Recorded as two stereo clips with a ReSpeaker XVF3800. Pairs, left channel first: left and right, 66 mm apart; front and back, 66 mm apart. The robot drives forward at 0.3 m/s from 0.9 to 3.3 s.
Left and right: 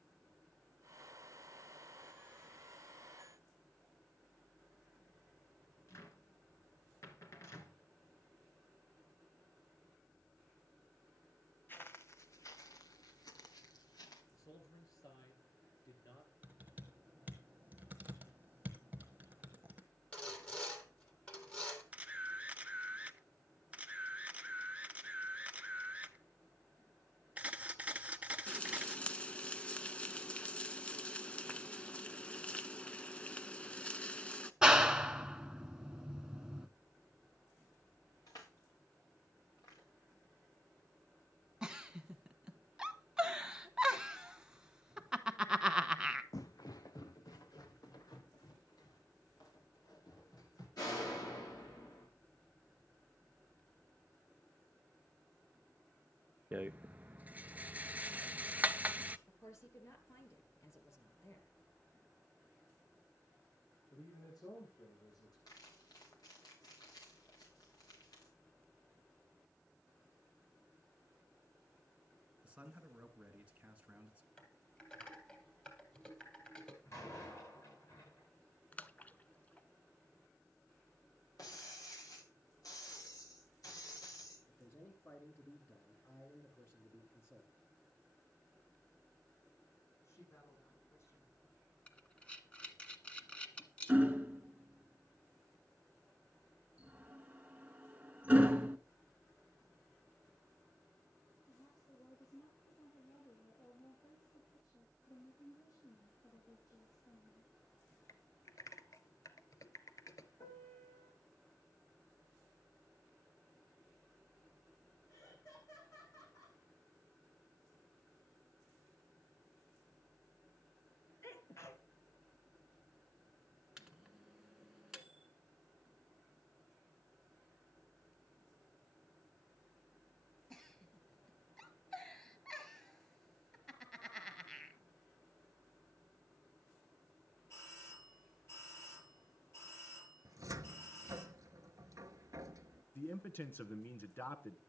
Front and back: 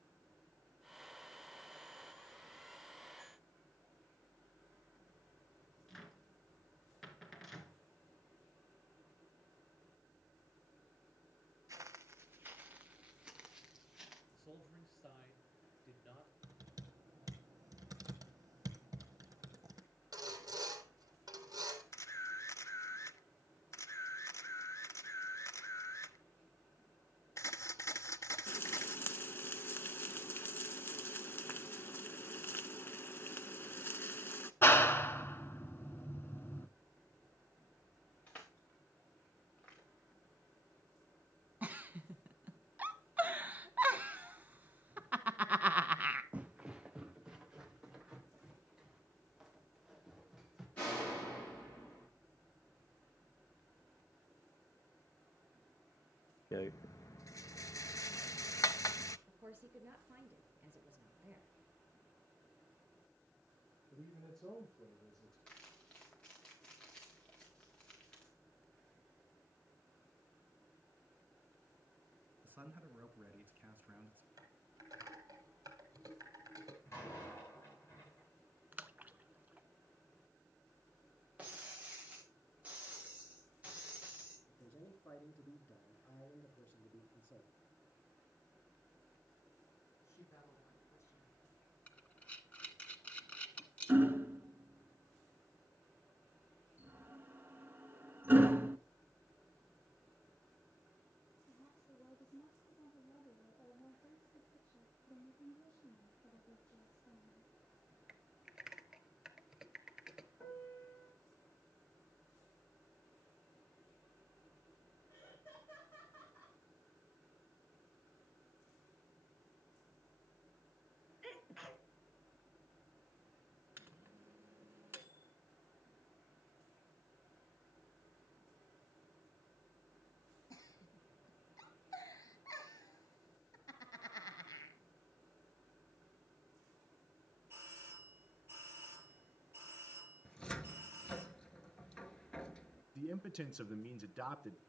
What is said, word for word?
Soldering side did not Of course, he could not find it, as it was not there. But even its own flavor is it. The son had a rope ready to cast round its... If there's any fighting to be done, I am the person to be consulted. She rattled on Perhaps the world is not without a lover or more graceful picture than the Englishman of a virtuous family. The impotence of the means adopted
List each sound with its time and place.
5.9 s a cupboard door: 85° left, 2.5 m
11.7 s footsteps: 150° left, 1.0 m; by 14.2 s 100° left, 2.5 m
14.3 s a man speaking: 90° left, 3.5 m
16.4 s typing on a keyboard: 155° right, 1.3 m
20.1 s sawing: 165° left, 2 m
21.9 s a camera shutter: 25° right, 0.7 m
28.5 s frying: 30° left, 0.7 m
34.6 s a clap: 20° right, 1.0 m
38.3 s crushing: 70° left, 3.5 m
41.6 s a giggle: 150° right, 0.9 m
46.3 s footsteps: 115° left, 0.5 m; by 50.7 s 100° left, 6 m
50.8 s a door slam: 70° left, 9.5 m
56.5 s a rattle: 25° right, 0.5 m
59.3 s a woman speaking: 125° left, 3.5 m
63.9 s a man speaking: 85° left, 7.5 m
65.5 s crumpling: 75° left, 3.5 m
72.4 s a man speaking: 145° right, 2.0 m
74.4 s typing on a keyboard: 165° left, 3 m
76.8 s a door slam: 55° left, 9.5 m
78.7 s a splash: 140° left, 0.7 m
81.4 s breaking glass: 115° left, 5 m
84.5 s a man speaking: 55° left, 2.5 m
90.0 s a woman speaking: 50° left, 8.5 m
91.9 s breathing: 45° left, 1.8 m
93.9 s hammering: 140° right, 1.0 m
101.5 s a woman speaking: 75° left, 5 m
108.1 s typing on a keyboard: 105° left, 1.0 m
110.4 s a piano: 85° left, 8 m
115.1 s laughter: 60° left, 8 m
121.2 s a sneeze: 95° left, 1.4 m
123.8 s a microwave: 165° right, 1.3 m
130.5 s a giggle: 10° left, 1.7 m
137.5 s a doorbell: 130° left, 5 m
140.2 s a cupboard door: 75° right, 0.7 m
142.9 s a man speaking: 115° left, 1.3 m